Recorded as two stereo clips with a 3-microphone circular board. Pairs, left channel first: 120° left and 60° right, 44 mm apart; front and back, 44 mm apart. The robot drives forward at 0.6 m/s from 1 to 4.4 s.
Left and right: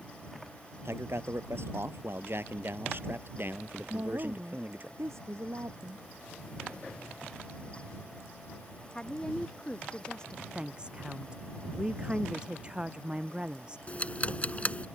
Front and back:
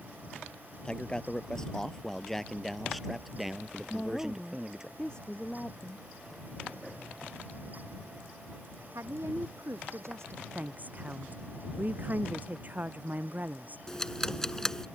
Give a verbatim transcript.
Tiger got the request off while Jack and Dal strapped down for the conversion Moreover, to Königsdreck. This was a ladder. Have you any proof to justify? Thanks, Count. Will you kindly take charge of my umbrellas?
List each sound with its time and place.
0.8 s a man speaking: 70° right; by 4.9 s 105° right
3.9 s a woman speaking: 70° right
8.9 s a woman speaking: 170° right
10.6 s a woman speaking: 130° right
13.9 s ticking: 70° left